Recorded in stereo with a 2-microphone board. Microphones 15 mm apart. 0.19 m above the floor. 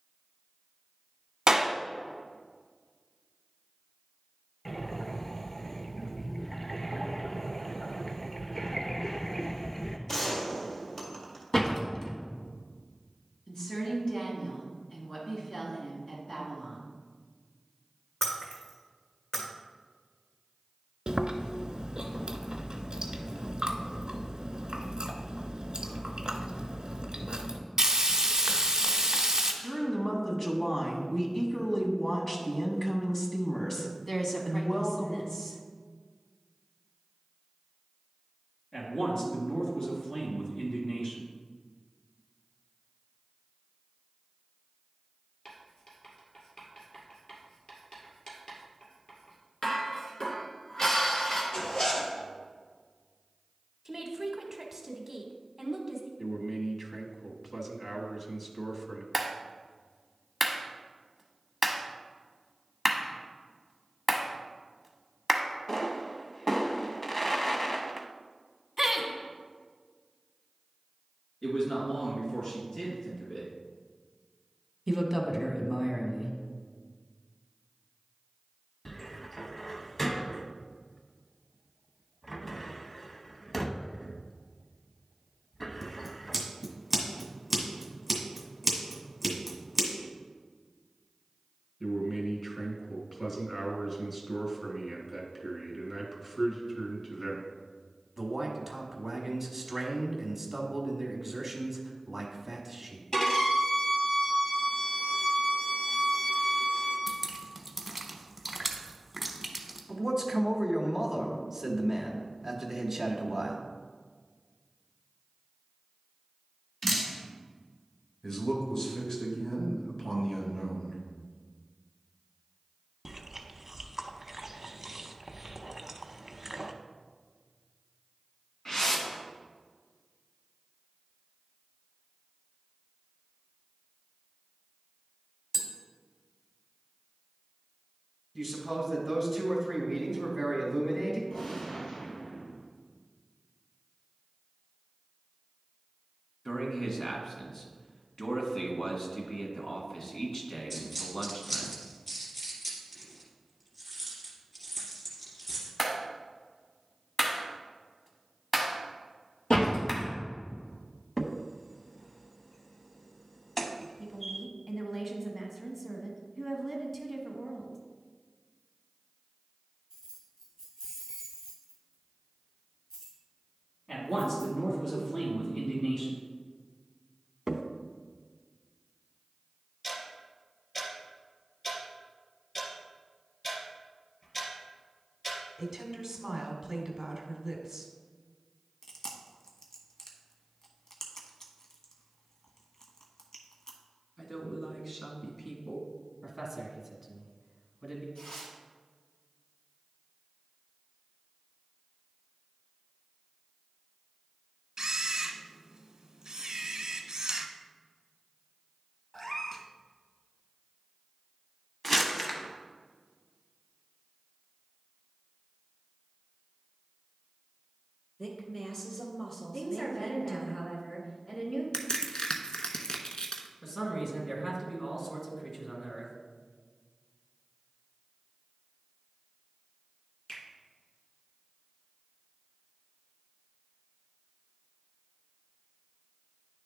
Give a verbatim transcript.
Concerning Daniel and what befell him at Babylon. During the month of July, we eagerly watched the incoming steamers. There is a brightness in this. At once the north was aflame with indignation. She made frequent trips to the gate and looked as there were many tranquil, pleasant hours in store for it. It was not long before she did think of it. He looked up at her admiringly. There were many tranquil, pleasant hours in store for me at that period, and I preferred to turn to them. The white-topped wagons strained and stumbled in their exertions like fat sheep. "But what's come over your mother?" said the man, after they had chatted a while. His look was fixed again upon the unknown. Do you suppose that those two or three meetings were very illuminating? During his absence, Dorothy was to be at the office each day until lunchtime. People meet in the relations of master and servant who have lived in two different worlds. At once the north was aflame with indignation. A tender smile played about her lips. I don't like shabby people. Professor, he said to me, would it be... Thick masses of muscles. Things are better now, however, and a new... For some reason, there have to be all sorts of creatures on the earth.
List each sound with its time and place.
1.5 s a clap: 45° right (ahead or behind), 1.0 m
4.7 s breathing: 25° left (ahead or behind), 0.8 m
10.1 s a gunshot: 25° left (ahead or behind), 1.9 m
11.5 s a door slam: 35° left (ahead or behind), 1.2 m
13.5 s a woman speaking: 50° left (ahead or behind), 3 m
18.2 s breaking glass: 25° left (ahead or behind), 1.8 m
21.1 s chewing: 70° right (ahead or behind), 0.7 m
27.8 s frying: 40° right (ahead or behind), 0.8 m
29.6 s a woman speaking: 25° left (ahead or behind), 1.2 m
34.1 s a woman speaking: 35° left (ahead or behind), 1.5 m
38.7 s a man speaking: 55° left (ahead or behind), 2.5 m
45.5 s writing: 60° left (ahead or behind), 2 m
49.6 s dishes clattering: 50° left (ahead or behind), 1.9 m
51.5 s a zipper: 60° left (ahead or behind), 1.8 m
53.9 s a woman speaking: 20° right (ahead or behind), 1.0 m
56.2 s a man speaking: 15° left (ahead or behind), 1.0 m
59.1 s a clap: 5° left (ahead or behind), 0.8 m
65.7 s a pop: 25° left (ahead or behind), 0.7 m
68.8 s laughter: 15° right (ahead or behind), 1.2 m
71.4 s a man speaking: 55° left (ahead or behind), 2.5 m
74.9 s a man speaking: 15° right (ahead or behind), 1.0 m
78.8 s a cupboard door: 20° left (ahead or behind), 0.6 m
85.8 s scissors: centre (ahead or behind), 1.7 m
91.8 s a man speaking: 15° left (ahead or behind), 2 m
98.2 s a man speaking: 5° right (ahead or behind), 1.1 m
103.1 s a violin: 45° left (ahead or behind), 2 m
107.1 s dripping: 5° right (ahead or behind), 0.9 m
109.9 s a man speaking: 5° right (ahead or behind), 1.0 m
116.8 s dripping: 20° left (ahead or behind), 1.7 m
118.2 s a man speaking: 45° left (ahead or behind), 2.5 m
123.0 s chewing: 15° right (ahead or behind), 0.5 m
128.7 s a whoosh: 45° left (ahead or behind), 1.4 m
135.5 s tapping: 15° right (ahead or behind), 1.3 m
138.3 s a man speaking: centre (ahead or behind), 1.5 m
141.3 s a gunshot: 75° left (ahead or behind), 3 m
146.4 s a man speaking: 40° left (ahead or behind), 1.5 m
150.7 s a dropped coin: 10° left (ahead or behind), 2 m
155.8 s a clap: 20° left (ahead or behind), 1.3 m
159.5 s a door slam: 70° left (ahead or behind), 3 m
161.2 s a crack: 15° left (ahead or behind), 0.6 m
164.0 s a woman speaking: 5° left (ahead or behind), 1.4 m
169.9 s keys jangling: 50° left (ahead or behind), 2.5 m
173.9 s a man speaking: 40° left (ahead or behind), 2 m
177.5 s a crack: 30° right (ahead or behind), 0.6 m
179.8 s ticking: 10° left (ahead or behind), 2.5 m
185.6 s a woman speaking: 25° right (ahead or behind), 1.1 m
188.8 s chewing: 40° left (ahead or behind), 1.1 m
194.2 s a woman speaking: 15° left (ahead or behind), 1.9 m
196.2 s a man speaking: 10° right (ahead or behind), 1.6 m
198.2 s tearing paper: 75° left (ahead or behind), 2.5 m
204.8 s a camera shutter: 50° right (ahead or behind), 0.8 m
209.1 s a cat meowing: 30° left (ahead or behind), 0.6 m
211.8 s crumpling: 20° left (ahead or behind), 1.1 m
218.2 s a woman speaking: 25° left (ahead or behind), 2 m
219.5 s a woman speaking: 50° left (ahead or behind), 2.5 m
221.7 s a crack: 65° left (ahead or behind), 0.7 m
223.6 s a man speaking: 25° left (ahead or behind), 1.8 m
230.3 s a finger snap: 55° left (ahead or behind), 2 m